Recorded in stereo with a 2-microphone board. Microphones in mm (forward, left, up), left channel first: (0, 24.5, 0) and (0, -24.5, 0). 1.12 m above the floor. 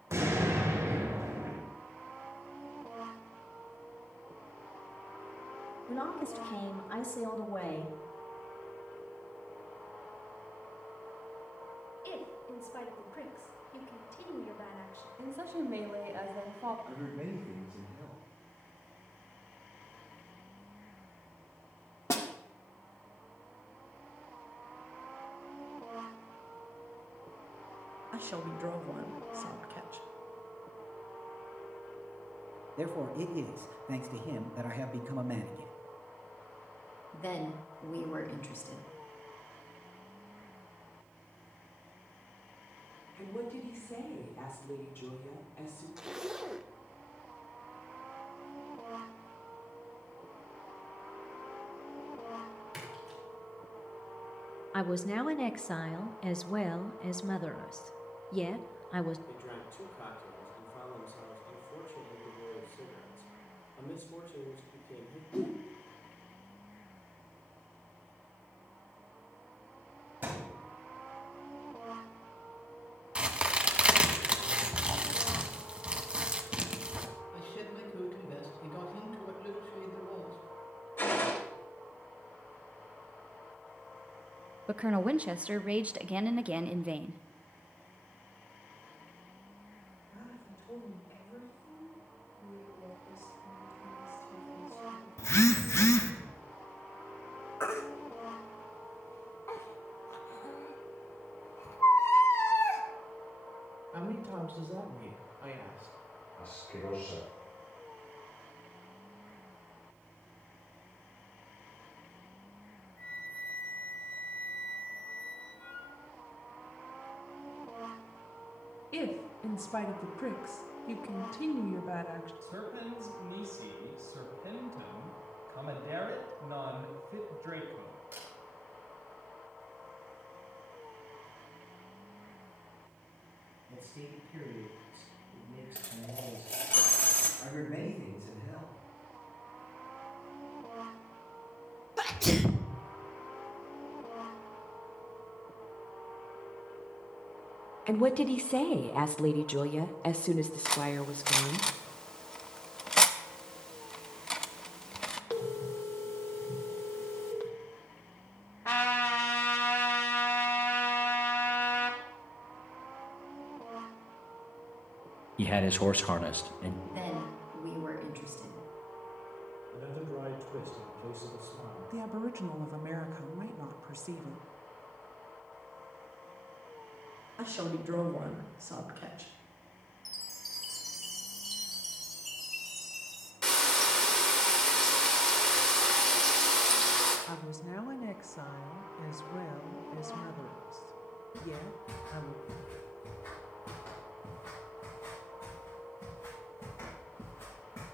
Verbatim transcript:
When August came, I sailed away. If, in spite of the pricks, you continue your bad actions. In such a melee as then fought. I heard many things in hell. I shall be drove one, sound catch. Therefore it is, thanks to him, that I have become a man again. Then we were interested. And what did he say? Asked Lady Julia as soon I was now in exile as well as motherless. Yet I was. They drank two cocktails and found themselves unfortunately devoid of cigarettes. A misfortune which became hidden. But Colonel Winchester raged again and again in vain. How many times does that mean? I asked. Asquerosa. If, in spite of the pricks, you continue your bad actions. Serpens nisi serpentum commanderit non fit Draco. At stated periods, it makes and walls. I heard many things in hell. And what did he say? Asked Lady Julia as soon as the squire was gone. He had his horse harnessed, and then we were interested. Another dry twist in place of a smile. The Aboriginal of America might not perceive it. I shall be drove one, sobbed Ketch. I was now in exile as well as motherless. Yet I would.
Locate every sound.
0.1 s an explosion: 80° right, 5 m
5.9 s a woman speaking: 55° left (ahead or behind), 2.5 m
12.0 s a woman speaking: 75° left (ahead or behind), 3.5 m
15.2 s a woman speaking: 60° right (ahead or behind), 1.9 m
16.9 s a man speaking: 25° right (ahead or behind), 2.5 m
22.1 s a snare drum: 80° left, 1.6 m
28.1 s a woman speaking: 50° right (ahead or behind), 1.0 m
32.8 s a man speaking: 50° right (ahead or behind), 1.3 m
37.1 s a woman speaking: 50° left (ahead or behind), 2 m
43.2 s a woman speaking: 55° left (ahead or behind), 7.5 m
46.0 s a zipper: 10° right (ahead or behind), 0.7 m
52.7 s a splash: 5° right (ahead or behind), 4.5 m
54.7 s a woman speaking: 15° left (ahead or behind), 0.7 m
59.3 s a man speaking: 60° left (ahead or behind), 4 m
65.3 s a whoosh: 30° left (ahead or behind), 4.5 m
70.2 s a thud: 40° right (ahead or behind), 6 m
73.2 s a crack: 25° right (ahead or behind), 1.3 m
77.3 s a man speaking: 40° left (ahead or behind), 4 m
81.0 s a gunshot: 55° left (ahead or behind), 3.5 m
84.7 s a woman speaking: 25° right (ahead or behind), 0.6 m
90.1 s a woman speaking: 75° left (ahead or behind), 8.5 m
95.2 s a phone buzzing: 70° left (ahead or behind), 1.0 m
97.6 s a baby crying: 65° left (ahead or behind), 1.2 m
103.9 s a woman speaking: 50° right (ahead or behind), 1.5 m
106.4 s a man speaking: 40° left (ahead or behind), 3 m
113.0 s a flute: 35° left (ahead or behind), 2 m
118.9 s a woman speaking: 60° left (ahead or behind), 1.3 m
122.4 s a man speaking: 80° right, 5.5 m
128.1 s a camera shutter: 50° right (ahead or behind), 4.5 m
133.7 s a man speaking: 40° right (ahead or behind), 6 m
135.8 s a dropped coin: 45° left (ahead or behind), 2 m
137.4 s a man speaking: 85° left, 8.5 m
142.0 s a sneeze: 5° left (ahead or behind), 0.6 m
147.9 s a woman speaking: 25° left (ahead or behind), 0.9 m
150.7 s cutlery clinking: 15° left (ahead or behind), 0.7 m
155.3 s a phone ringing: 60° left (ahead or behind), 1.3 m
158.7 s a trumpet: 65° left (ahead or behind), 3 m
165.4 s a man speaking: 35° left (ahead or behind), 0.6 m
166.8 s a woman speaking: 50° right (ahead or behind), 2.5 m
169.7 s a man speaking: 70° right (ahead or behind), 3.5 m
171.9 s a woman speaking: 75° right (ahead or behind), 1.0 m
177.4 s a woman speaking: 65° right (ahead or behind), 1.9 m
180.1 s a chime: centre (ahead or behind), 1.8 m
183.4 s frying: 15° left (ahead or behind), 2 m
187.3 s a woman speaking: 75° left (ahead or behind), 0.9 m
191.3 s footsteps: 45° left (ahead or behind), 6.5 m; by 197.9 s 80° left, 6.5 m